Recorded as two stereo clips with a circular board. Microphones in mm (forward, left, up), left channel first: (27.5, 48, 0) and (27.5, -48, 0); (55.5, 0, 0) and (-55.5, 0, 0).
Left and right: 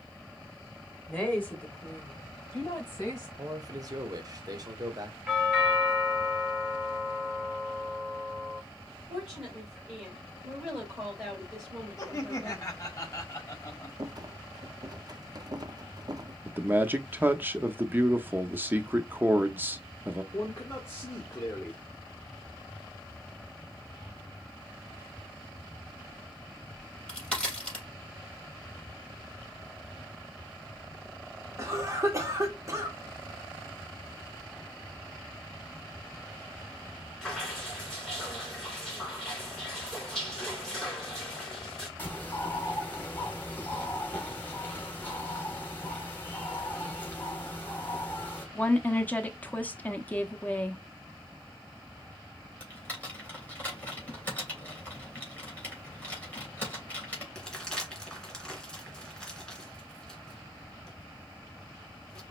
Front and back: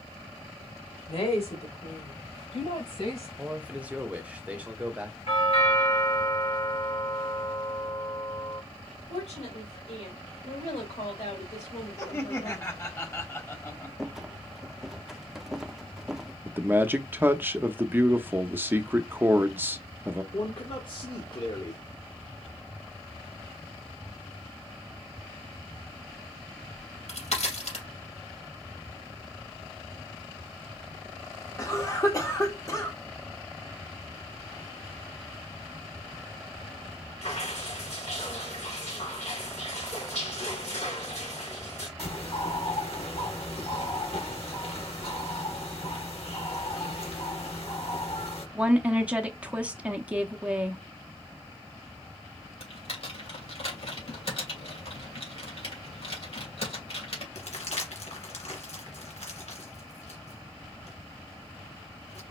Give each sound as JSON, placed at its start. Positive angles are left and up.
{"t": 1.1, "sound": "a woman speaking", "azimuth_deg": 15, "distance_m": 2.0}
{"t": 3.4, "sound": "a man speaking", "azimuth_deg": -105, "distance_m": 1.0}
{"t": 5.3, "sound": "a doorbell", "azimuth_deg": -10, "distance_m": 3.0}
{"t": 9.1, "sound": "a woman speaking", "azimuth_deg": -10, "distance_m": 3.0}
{"t": 12.0, "sound": "laughter", "azimuth_deg": 55, "distance_m": 1.6}
{"t": 14.0, "sound": "a rattle", "azimuth_deg": -95, "distance_m": 0.6}
{"t": 16.4, "sound": "a man speaking", "azimuth_deg": -130, "distance_m": 0.6}
{"t": 20.3, "sound": "a man speaking", "azimuth_deg": 35, "distance_m": 1.2}
{"t": 26.8, "sound": "a crack", "azimuth_deg": 10, "distance_m": 4.0}
{"t": 31.6, "sound": "a cough", "azimuth_deg": -45, "distance_m": 1.8}
{"t": 37.2, "sound": "dripping", "azimuth_deg": 5, "distance_m": 4.0}
{"t": 42.0, "sound": "a bird", "azimuth_deg": 20, "distance_m": 2.0}
{"t": 48.5, "sound": "a woman speaking", "azimuth_deg": 130, "distance_m": 0.8}
{"t": 52.6, "sound": "typing on a keyboard", "azimuth_deg": 20, "distance_m": 3.0}
{"t": 57.4, "sound": "crumpling", "azimuth_deg": 10, "distance_m": 2.5}